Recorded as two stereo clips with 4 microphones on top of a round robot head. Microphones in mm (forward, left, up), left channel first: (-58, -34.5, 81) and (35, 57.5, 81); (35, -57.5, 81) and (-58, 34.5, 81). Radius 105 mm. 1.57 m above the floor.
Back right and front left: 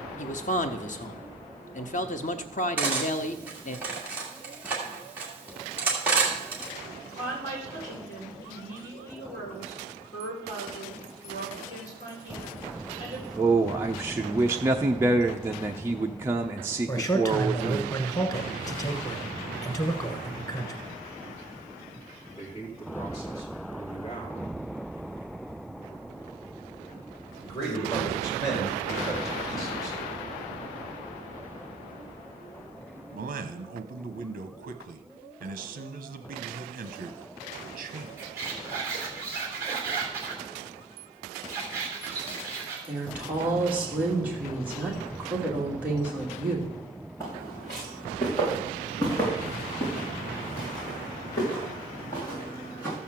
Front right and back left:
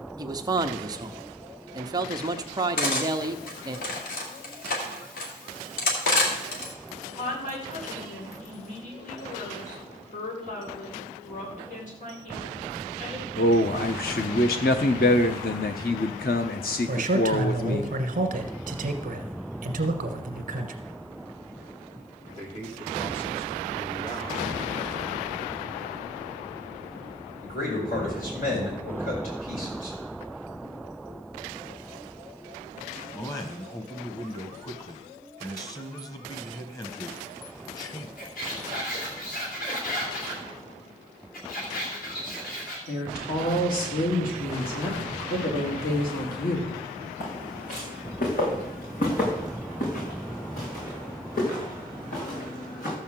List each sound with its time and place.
0.2 s a man speaking: 165° right, 0.9 m
2.8 s cutlery clinking: 35° right, 2 m
7.0 s a woman speaking: 70° right, 4 m
13.4 s a man speaking: 30° right, 0.7 m
16.9 s a man speaking: 160° left, 1.4 m
22.4 s a man speaking: 90° right, 3 m
27.4 s a man speaking: 65° right, 5.5 m
33.1 s a man speaking: 20° left, 1.1 m
38.2 s a squeak: 30° right, 3 m
42.9 s a woman speaking: 35° right, 2.5 m
47.2 s footsteps: 65° right, 5.5 m; by 53.0 s 70° right, 10 m